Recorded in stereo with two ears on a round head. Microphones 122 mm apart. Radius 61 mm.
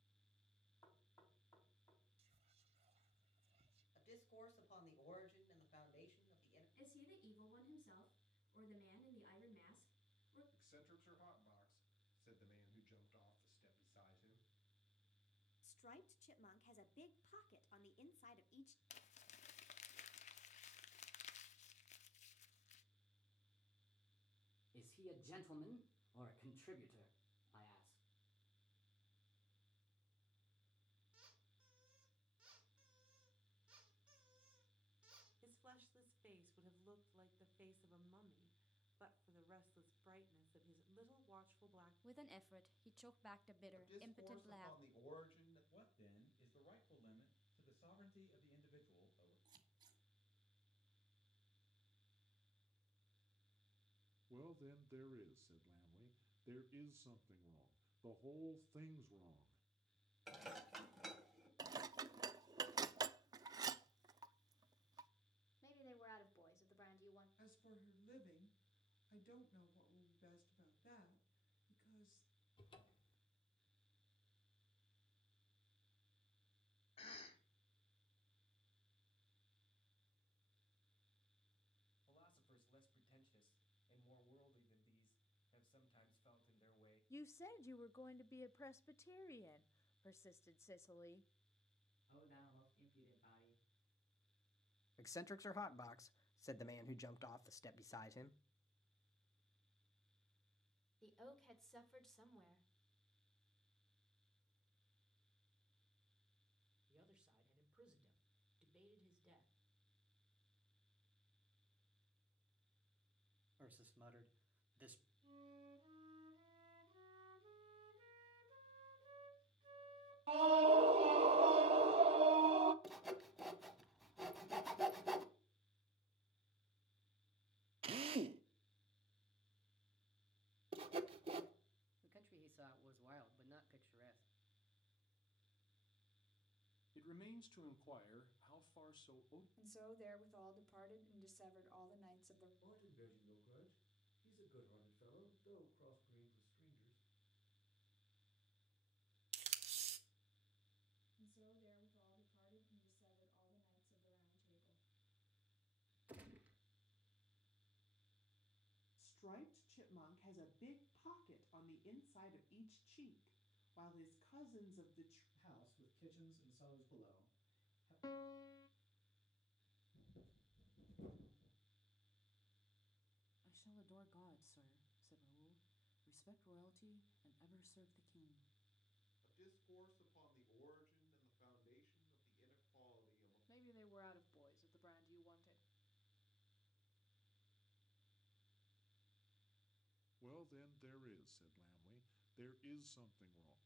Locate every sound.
0.8 s knocking: 20° left (ahead or behind), 4 m
2.2 s whispering: 45° right (ahead or behind), 1.0 m
4.0 s a man speaking: 55° left (ahead or behind), 3.5 m
6.8 s a woman speaking: 70° left (ahead or behind), 6.5 m
10.5 s a man speaking: 70° left (ahead or behind), 4 m
15.6 s a woman speaking: 55° left (ahead or behind), 1.1 m
18.9 s crumpling: 55° left (ahead or behind), 0.6 m
24.7 s a man speaking: 15° left (ahead or behind), 1.7 m
31.1 s a squeak: 10° right (ahead or behind), 4 m
35.4 s a woman speaking: 10° right (ahead or behind), 2.0 m
42.0 s a woman speaking: centre (ahead or behind), 0.7 m
43.8 s a man speaking: 40° left (ahead or behind), 2.5 m
45.7 s a man speaking: 50° left (ahead or behind), 2.5 m
49.5 s scissors: 30° right (ahead or behind), 1.9 m
54.3 s a man speaking: 20° right (ahead or behind), 0.9 m
60.3 s dishes clattering: centre (ahead or behind), 2.5 m
61.6 s dishes clattering: 30° right (ahead or behind), 0.5 m
65.6 s a woman speaking: 20° left (ahead or behind), 1.9 m
67.4 s a woman speaking: 70° left (ahead or behind), 4 m
72.6 s a cupboard door: 40° left (ahead or behind), 1.4 m
77.0 s a cough: 45° left (ahead or behind), 2 m
82.1 s a man speaking: 40° left (ahead or behind), 3 m
87.1 s a woman speaking: 20° left (ahead or behind), 0.6 m
92.1 s a man speaking: 65° left (ahead or behind), 4.5 m
95.0 s a man speaking: 25° left (ahead or behind), 0.6 m
101.0 s a woman speaking: centre (ahead or behind), 2 m
106.9 s a man speaking: 5° right (ahead or behind), 2.5 m
113.6 s a man speaking: 10° right (ahead or behind), 1.6 m
115.2 s a flute: 35° right (ahead or behind), 2.5 m
120.3 s a scream: 45° right (ahead or behind), 1.0 m
122.8 s sawing: centre (ahead or behind), 1.1 m
127.8 s a drill: 40° right (ahead or behind), 0.6 m
130.7 s sawing: 40° right (ahead or behind), 0.9 m
132.0 s a man speaking: 15° right (ahead or behind), 1.1 m
136.9 s a man speaking: 35° left (ahead or behind), 1.3 m
139.6 s a woman speaking: centre (ahead or behind), 1.9 m
142.6 s a man speaking: 65° left (ahead or behind), 2.5 m
149.3 s tape being pulled: 50° right (ahead or behind), 1.1 m
151.2 s a woman speaking: 45° left (ahead or behind), 5 m
156.1 s a gunshot: 10° right (ahead or behind), 2 m
159.0 s a woman speaking: 45° left (ahead or behind), 1.6 m
165.3 s a man speaking: 50° left (ahead or behind), 5.5 m
168.0 s a piano: 30° left (ahead or behind), 0.7 m
169.9 s breathing: 90° left, 5.5 m
173.4 s a woman speaking: 20° left (ahead or behind), 1.1 m
179.2 s a man speaking: 60° left (ahead or behind), 2 m
183.5 s a woman speaking: 25° left (ahead or behind), 1.1 m
190.2 s a man speaking: 5° left (ahead or behind), 0.7 m